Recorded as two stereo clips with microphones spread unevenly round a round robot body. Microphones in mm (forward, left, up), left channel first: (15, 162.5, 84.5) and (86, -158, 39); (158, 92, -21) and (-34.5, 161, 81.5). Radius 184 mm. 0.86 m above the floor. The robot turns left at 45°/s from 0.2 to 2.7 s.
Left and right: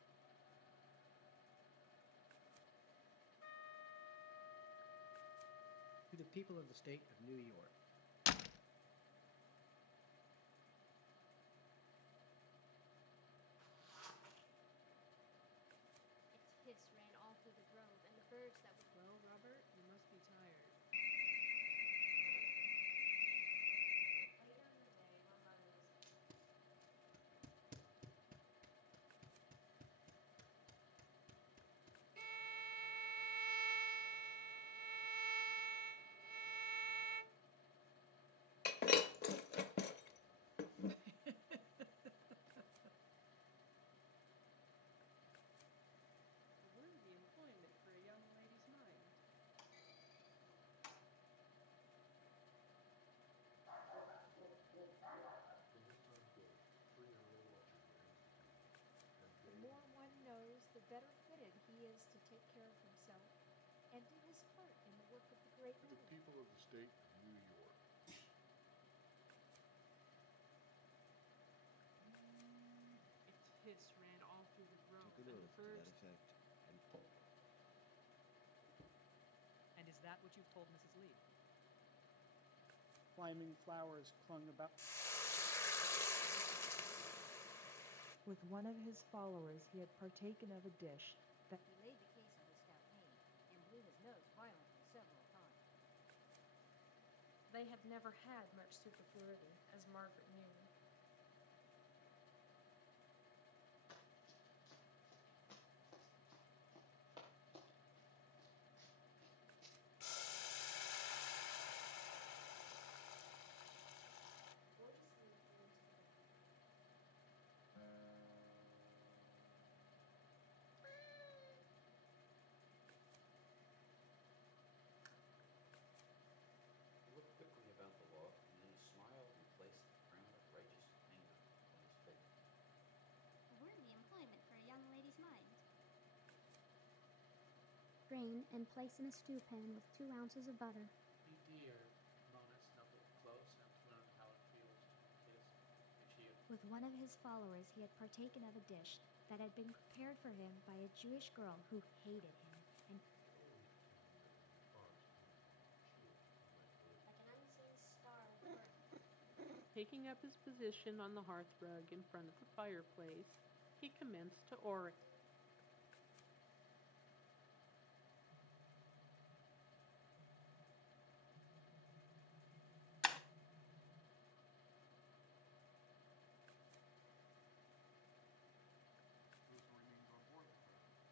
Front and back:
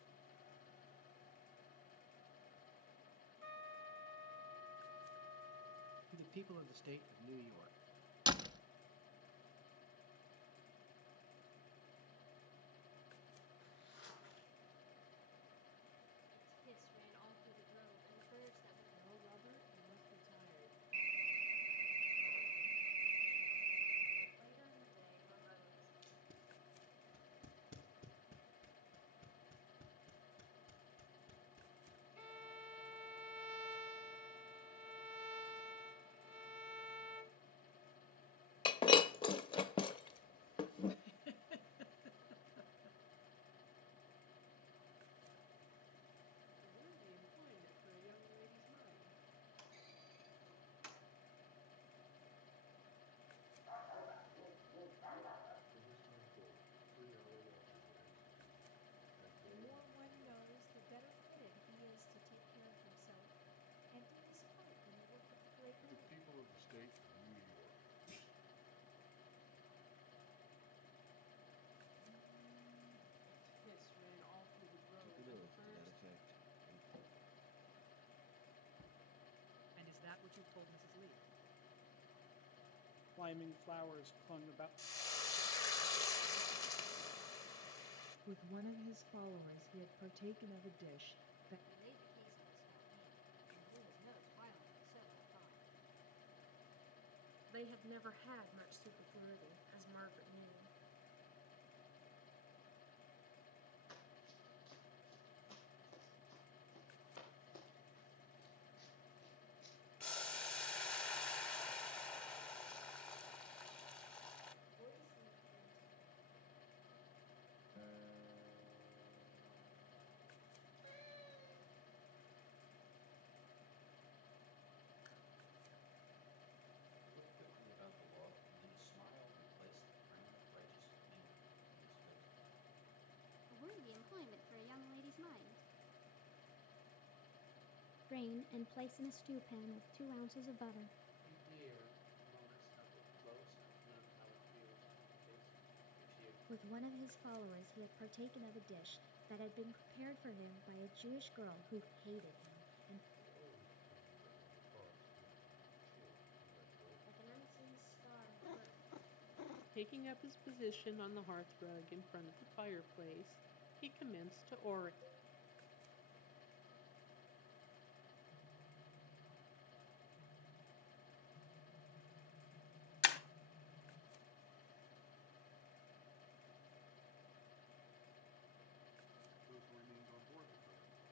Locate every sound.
3.4 s a trumpet: 160° left, 1.1 m
6.1 s a man speaking: 165° left, 0.8 m
8.3 s a door slam: 85° left, 0.7 m
13.6 s a zipper: 125° right, 5 m
16.3 s a woman speaking: 165° right, 1.5 m
18.9 s a woman speaking: 110° right, 1.0 m
20.9 s an alarm: 165° left, 1.3 m
24.4 s a woman speaking: 140° left, 6 m
26.0 s tape being pulled: 140° right, 1.8 m
32.2 s a violin: 75° right, 0.5 m
38.6 s breaking glass: 70° left, 0.7 m
40.9 s a giggle: 40° right, 0.9 m
46.6 s a woman speaking: 135° right, 1.4 m
49.6 s a clunk: 145° left, 5 m
53.7 s a dog barking: straight behind, 10 m
55.7 s a man speaking: 175° right, 9 m
59.5 s a woman speaking: 160° right, 1.5 m
65.8 s a man speaking: 35° right, 1.4 m
68.1 s a clunk: 145° right, 8.5 m
71.9 s a phone buzzing: 90° right, 7 m
73.3 s a woman speaking: 65° right, 1.2 m
74.9 s a man speaking: 115° left, 0.7 m
76.9 s a drawer: 150° right, 2 m
79.8 s a man speaking: 125° left, 0.5 m
83.2 s a man speaking: 10° right, 0.8 m
84.8 s frying: 15° left, 1.1 m
88.3 s a woman speaking: 145° right, 0.6 m
91.7 s a woman speaking: 170° right, 0.9 m
97.5 s a woman speaking: 135° left, 1.4 m
103.9 s running footsteps: straight behind, 8 m; by 109.8 s 125° right, 5.5 m
110.0 s boiling: 80° left, 1.1 m
114.7 s a woman speaking: 100° right, 3.5 m
117.8 s a guitar: 125° left, 5.5 m
120.8 s a cat meowing: 175° left, 1.2 m
125.0 s tapping: 100° right, 2 m
127.0 s a man speaking: 160° right, 4 m
133.5 s a woman speaking: 85° left, 1.7 m
138.1 s a woman speaking: 5° right, 0.5 m
141.2 s a man speaking: 125° right, 2.5 m
146.5 s a woman speaking: 115° left, 0.8 m
153.2 s a man speaking: 115° left, 3 m
157.1 s a woman speaking: 110° right, 3 m
158.4 s a cat meowing: 15° right, 0.6 m
159.8 s a woman speaking: 5° left, 0.7 m
165.0 s a cowbell: 120° left, 3 m
168.1 s a phone buzzing: 45° right, 2.5 m
173.0 s breaking glass: 30° left, 0.8 m
179.5 s a man speaking: 100° left, 2 m